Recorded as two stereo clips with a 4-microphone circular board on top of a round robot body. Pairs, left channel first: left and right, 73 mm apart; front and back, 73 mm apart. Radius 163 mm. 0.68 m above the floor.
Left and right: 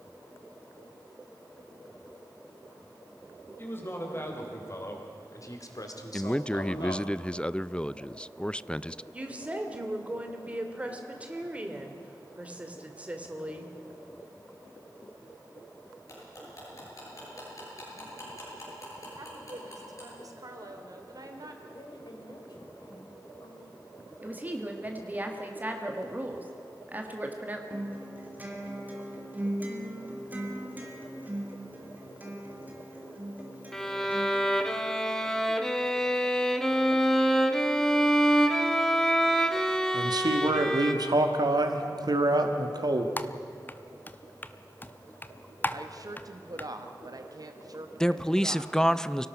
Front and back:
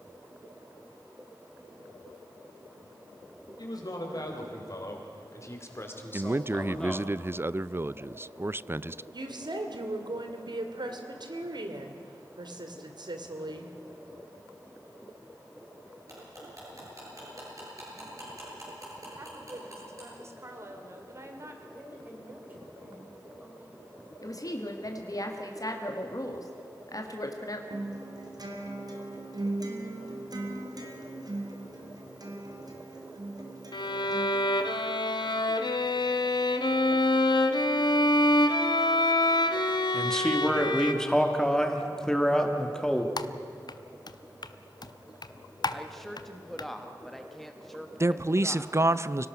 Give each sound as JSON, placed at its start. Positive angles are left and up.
{"t": 3.6, "sound": "a man speaking", "azimuth_deg": 30, "distance_m": 4.5}
{"t": 6.1, "sound": "a man speaking", "azimuth_deg": 155, "distance_m": 0.5}
{"t": 9.1, "sound": "a woman speaking", "azimuth_deg": -160, "distance_m": 2.5}
{"t": 16.1, "sound": "cutlery clinking", "azimuth_deg": 135, "distance_m": 10.0}
{"t": 19.2, "sound": "a woman speaking", "azimuth_deg": -125, "distance_m": 2.5}
{"t": 21.7, "sound": "a woman speaking", "azimuth_deg": 115, "distance_m": 3.0}
{"t": 24.2, "sound": "a woman speaking", "azimuth_deg": -25, "distance_m": 2.0}
{"t": 27.7, "sound": "a guitar", "azimuth_deg": -155, "distance_m": 3.0}
{"t": 33.7, "sound": "a violin", "azimuth_deg": 10, "distance_m": 1.4}
{"t": 39.9, "sound": "a man speaking", "azimuth_deg": -80, "distance_m": 2.0}
{"t": 43.2, "sound": "typing on a keyboard", "azimuth_deg": 25, "distance_m": 0.7}
{"t": 45.7, "sound": "a woman speaking", "azimuth_deg": -85, "distance_m": 1.6}
{"t": 48.0, "sound": "a man speaking", "azimuth_deg": 170, "distance_m": 0.7}